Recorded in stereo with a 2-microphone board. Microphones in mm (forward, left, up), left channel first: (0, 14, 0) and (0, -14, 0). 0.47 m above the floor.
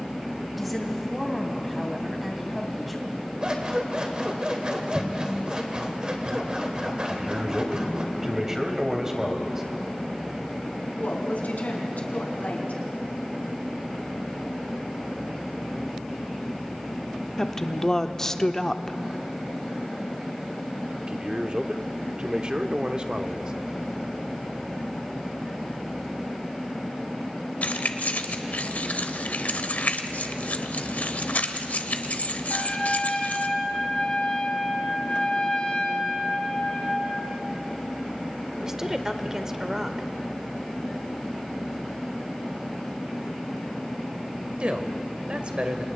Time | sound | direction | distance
0.5 | a woman speaking | centre (ahead or behind) | 2.5 m
3.4 | scissors | 35° right (ahead or behind) | 2.5 m
7.0 | a man speaking | 20° right (ahead or behind) | 2.5 m
11.0 | a woman speaking | 75° left (ahead or behind) | 4 m
17.4 | a woman speaking | 20° left (ahead or behind) | 0.7 m
21.1 | a man speaking | 35° right (ahead or behind) | 0.8 m
27.6 | keys jangling | 70° left (ahead or behind) | 1.1 m
32.5 | a trumpet | 35° left (ahead or behind) | 9 m
38.6 | a woman speaking | 20° right (ahead or behind) | 1.2 m
44.6 | a man speaking | 45° right (ahead or behind) | 1.9 m